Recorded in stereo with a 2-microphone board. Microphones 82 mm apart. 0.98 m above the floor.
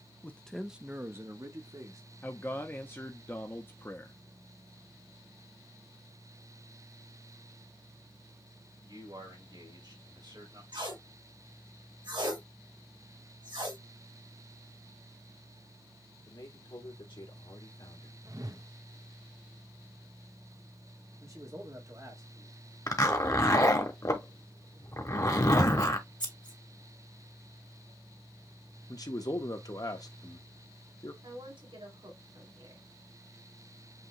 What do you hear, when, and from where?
0.2 s a man speaking: 20° left (ahead or behind), 0.6 m; by 2.1 s 60° right (ahead or behind), 1.1 m
2.2 s a man speaking: 25° left (ahead or behind), 0.7 m
8.8 s a man speaking: 60° right (ahead or behind), 4 m
10.7 s tape being pulled: 70° right (ahead or behind), 3.5 m
16.2 s a man speaking: 75° left (ahead or behind), 2 m
18.2 s a whoosh: 45° right (ahead or behind), 0.6 m
21.2 s a man speaking: 40° right (ahead or behind), 1.7 m
22.9 s a zipper: 45° left (ahead or behind), 1.1 m
26.2 s scissors: 65° left (ahead or behind), 2.5 m
28.9 s a man speaking: 45° left (ahead or behind), 1.0 m
31.2 s a woman speaking: 80° right, 3 m